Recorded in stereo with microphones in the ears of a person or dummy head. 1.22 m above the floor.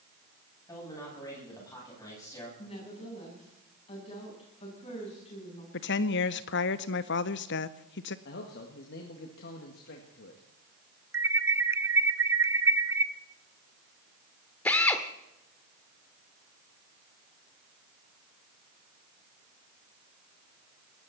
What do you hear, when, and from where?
0.7 s a man speaking: 20° left (ahead or behind), 10 m
2.6 s a woman speaking: 40° left (ahead or behind), 9.5 m
5.7 s a woman speaking: 65° left (ahead or behind), 0.8 m
8.2 s a man speaking: 60° left (ahead or behind), 2.0 m
11.1 s an alarm: 10° right (ahead or behind), 0.7 m
14.7 s a drill: 10° left (ahead or behind), 1.4 m